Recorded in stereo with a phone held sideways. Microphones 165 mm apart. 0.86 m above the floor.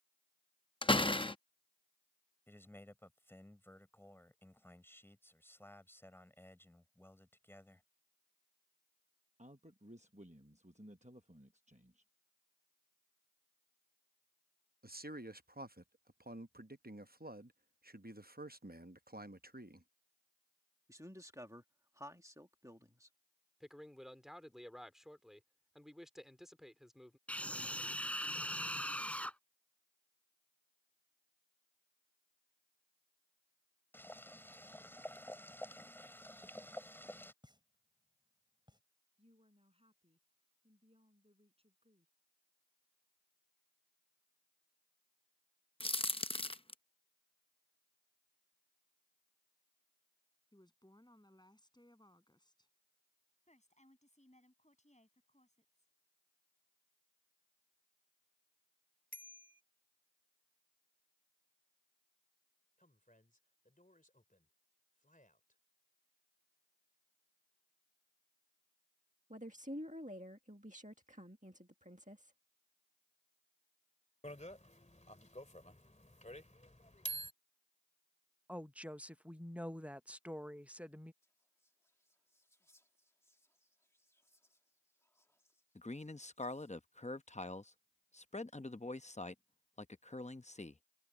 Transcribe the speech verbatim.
It is made up of thin, vertical, or inclined sheets or slabs set on edge and welded together. Albert Rhys Williams was in the telephone exchange. A serious prophet, upon predicting a flood, should be the first man to climb a tree. We soon discover high silk buildings. Pickering would undoubtedly arrive shortly, and we wish to anticipate his movement. You are now happy and beyond the reach of grief. He was born on the last day of August. First, I went to see Madame Courtier for corsets. Come, friends, the door is open. Fly out. Whether sooner or later, it will be sure to come, answered the princess. You want to do it? I'll go for it, man. Ready? Oh, Joseph, we know that story, said to me. The green and scarlet of curved tiles spread under the boy's sight like a curling sea.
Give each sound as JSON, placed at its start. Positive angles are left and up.
{"t": 0.8, "sound": "a door slam", "side_deg": 30}
{"t": 2.5, "sound": "a man speaking", "side_deg": 15}
{"t": 9.4, "sound": "a man speaking", "side_deg": -45}
{"t": 14.8, "sound": "a man speaking", "side_deg": -65}
{"t": 20.9, "sound": "a man speaking", "side_deg": -20}
{"t": 23.6, "sound": "a man speaking", "side_deg": 0}
{"t": 27.3, "sound": "a scream", "side_deg": 10}
{"t": 33.9, "sound": "boiling", "side_deg": 15}
{"t": 37.4, "sound": "a pop", "side_deg": -25}
{"t": 39.2, "sound": "a woman speaking", "side_deg": -35}
{"t": 45.8, "sound": "a crack", "side_deg": 35}
{"t": 50.5, "sound": "a woman speaking", "side_deg": 25}
{"t": 53.5, "sound": "a woman speaking", "side_deg": 45}
{"t": 59.1, "sound": "a bicycle bell", "side_deg": -60}
{"t": 62.8, "sound": "a man speaking", "side_deg": 55}
{"t": 69.3, "sound": "a woman speaking", "side_deg": -50}
{"t": 74.2, "sound": "a bicycle bell", "side_deg": 45}
{"t": 78.5, "sound": "a woman speaking", "side_deg": -10}
{"t": 81.2, "sound": "whispering", "side_deg": 15}
{"t": 85.8, "sound": "a man speaking", "side_deg": 45}